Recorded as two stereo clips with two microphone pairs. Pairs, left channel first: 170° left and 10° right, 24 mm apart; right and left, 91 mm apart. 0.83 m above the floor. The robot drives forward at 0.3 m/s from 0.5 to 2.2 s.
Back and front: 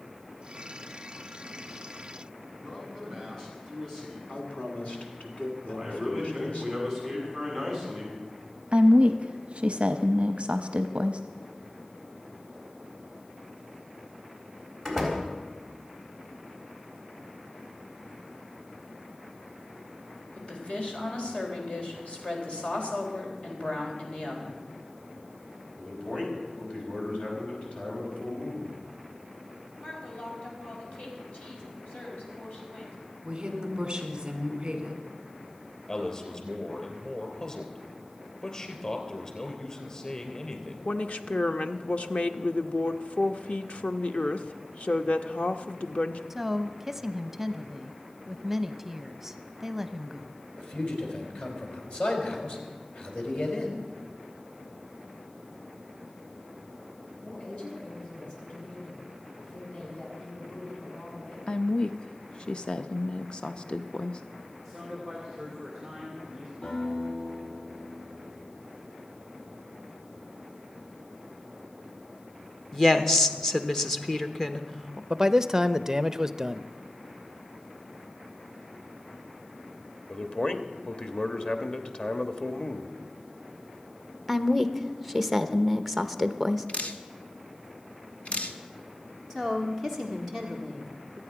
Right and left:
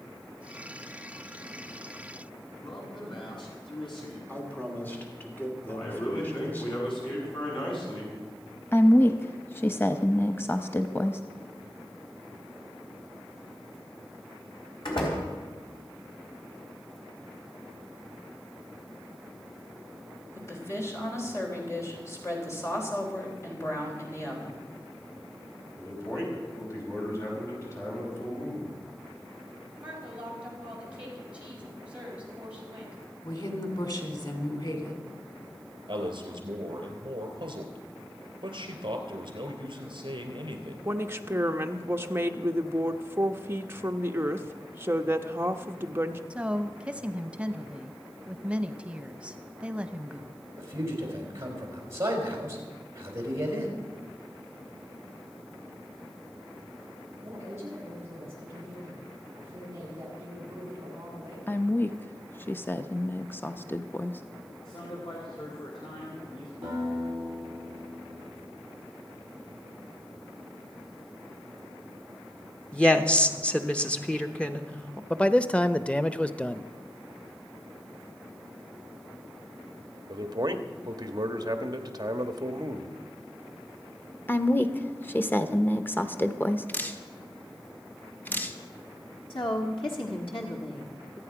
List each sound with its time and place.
2.6 s a man speaking: 110° right, 6.5 m
4.3 s a man speaking: 160° right, 3 m
5.7 s a man speaking: 110° right, 7 m
8.7 s a woman speaking: 30° right, 0.6 m
14.8 s a door slam: 110° right, 3.5 m
20.3 s a woman speaking: 145° right, 3.5 m
25.8 s a man speaking: 145° right, 5 m
29.8 s a woman speaking: 165° left, 5 m
33.2 s a woman speaking: 65° right, 3 m
35.9 s a man speaking: 115° left, 3 m
40.9 s a woman speaking: 150° left, 0.9 m
46.3 s a woman speaking: 35° left, 0.8 m
50.6 s a man speaking: 150° left, 3.5 m
57.2 s a woman speaking: 150° left, 7.5 m
61.5 s a woman speaking: 150° right, 0.5 m
64.6 s a man speaking: 105° right, 2.5 m
66.6 s a guitar: 160° left, 8 m
72.7 s a woman speaking: 145° right, 0.9 m
75.1 s a man speaking: 40° right, 0.5 m
80.1 s a man speaking: 130° left, 1.2 m
84.3 s a woman speaking: 95° right, 0.8 m
86.7 s dripping: 160° right, 0.9 m
89.3 s a woman speaking: 105° right, 1.6 m